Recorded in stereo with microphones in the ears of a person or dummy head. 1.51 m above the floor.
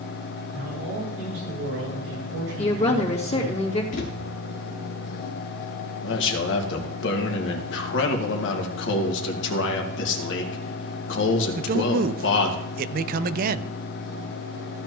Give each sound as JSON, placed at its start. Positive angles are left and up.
{"t": 0.5, "sound": "a man speaking", "side_deg": -65, "distance_m": 6.5}
{"t": 2.6, "sound": "a woman speaking", "side_deg": 35, "distance_m": 2.5}
{"t": 3.9, "sound": "a thud", "side_deg": 35, "distance_m": 1.3}
{"t": 6.0, "sound": "a man speaking", "side_deg": 70, "distance_m": 2.0}
{"t": 11.6, "sound": "a man speaking", "side_deg": -45, "distance_m": 0.6}